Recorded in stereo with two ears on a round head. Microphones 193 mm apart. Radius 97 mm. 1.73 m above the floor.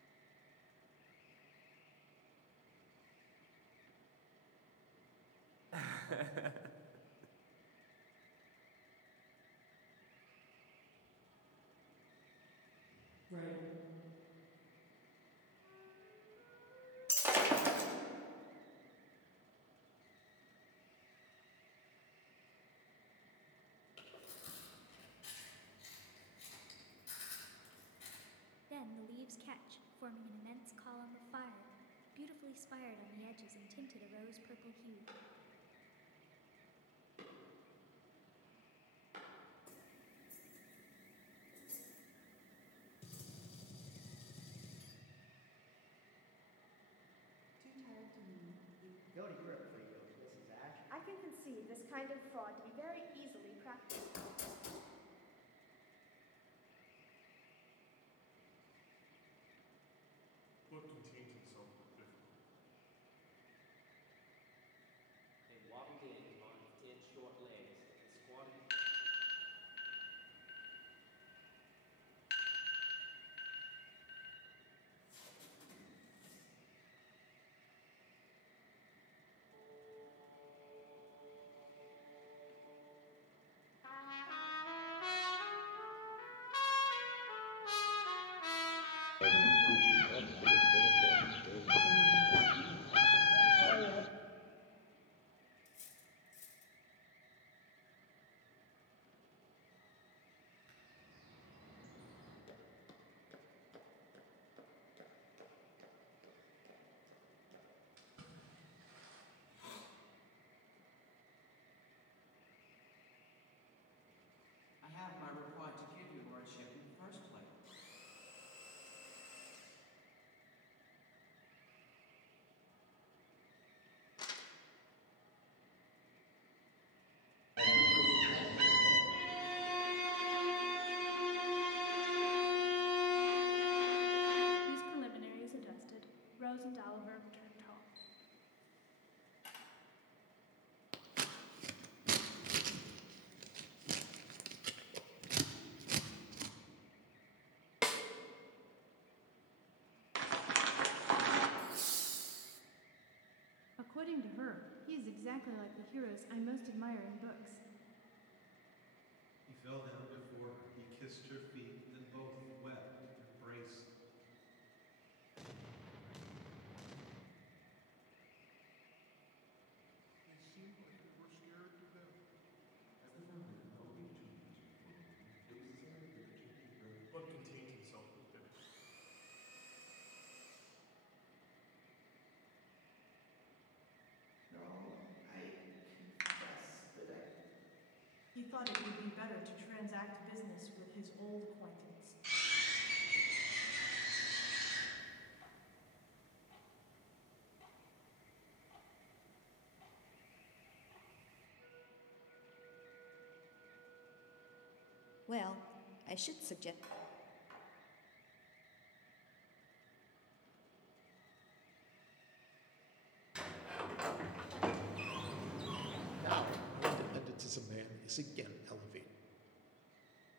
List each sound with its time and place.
5.7 s laughter: 60° right (ahead or behind), 0.6 m
11.0 s writing: 60° right (ahead or behind), 5.5 m
15.6 s a flute: 40° right (ahead or behind), 5 m
17.1 s breaking glass: 10° right (ahead or behind), 1.8 m
24.0 s chewing: 30° left (ahead or behind), 4.5 m
28.7 s a woman speaking: 40° right (ahead or behind), 0.7 m
35.1 s a clap: 35° right (ahead or behind), 4 m
39.7 s keys jangling: 5° left (ahead or behind), 3 m
43.0 s a gunshot: 25° left (ahead or behind), 1.4 m
47.6 s a woman speaking: 35° right (ahead or behind), 2.5 m
49.1 s a man speaking: 35° right (ahead or behind), 1.5 m
50.9 s a woman speaking: 10° right (ahead or behind), 1.2 m
53.9 s running footsteps: 45° left (ahead or behind), 2.5 m
60.7 s a man speaking: 35° left (ahead or behind), 2 m
65.5 s a man speaking: 20° right (ahead or behind), 1.6 m
68.7 s an alarm: 45° left (ahead or behind), 1.7 m
74.8 s tape being pulled: 20° left (ahead or behind), 5.5 m
79.5 s singing: 55° right (ahead or behind), 2.5 m
83.8 s a trumpet: 20° left (ahead or behind), 1.5 m
89.2 s a scream: 25° left (ahead or behind), 0.6 m
95.7 s cutlery clinking: 30° left (ahead or behind), 1.3 m
100.7 s a bird: 65° right (ahead or behind), 3.5 m
102.5 s footsteps: 25° left (ahead or behind), 1.8 m; by 107.6 s 55° right (ahead or behind), 3 m
108.0 s a splash: 60° right (ahead or behind), 2.5 m
109.3 s a hiss: 65° left (ahead or behind), 1.9 m
114.8 s a woman speaking: 45° left (ahead or behind), 2.5 m
117.6 s a blender: 35° left (ahead or behind), 6.5 m
124.2 s crumpling: 20° left (ahead or behind), 1.0 m
127.6 s a scream: 80° right, 3 m
129.1 s a violin: 5° left (ahead or behind), 3 m
134.7 s a woman speaking: 50° left (ahead or behind), 0.8 m
137.9 s a camera shutter: 30° left (ahead or behind), 1.6 m
140.9 s scissors: 35° right (ahead or behind), 0.6 m
147.8 s a snare drum: 5° right (ahead or behind), 0.8 m
150.2 s a rattle: 50° right (ahead or behind), 0.9 m
151.6 s laughter: 65° right (ahead or behind), 1.2 m
153.8 s a woman speaking: 65° right (ahead or behind), 0.6 m
159.5 s a man speaking: 65° right (ahead or behind), 4 m
165.4 s an explosion: centre (ahead or behind), 0.7 m
170.3 s a man speaking: 80° right, 1.9 m
173.0 s a man speaking: 35° left (ahead or behind), 5.5 m
177.1 s a man speaking: 15° left (ahead or behind), 2.5 m
178.5 s a blender: 65° right (ahead or behind), 4.5 m
184.5 s a man speaking: 55° right (ahead or behind), 3.5 m
186.2 s a pop: 45° right (ahead or behind), 1.1 m
188.3 s a woman speaking: 60° left (ahead or behind), 1.8 m
192.2 s a bird: 85° right, 6.5 m
195.0 s ticking: 30° left (ahead or behind), 2 m
201.6 s a flute: 45° right (ahead or behind), 2.5 m
205.3 s a woman speaking: 30° left (ahead or behind), 0.6 m
206.8 s cutlery clinking: 65° right (ahead or behind), 2 m
213.3 s a sliding door: 5° right (ahead or behind), 0.5 m
216.2 s a man speaking: 30° right (ahead or behind), 0.7 m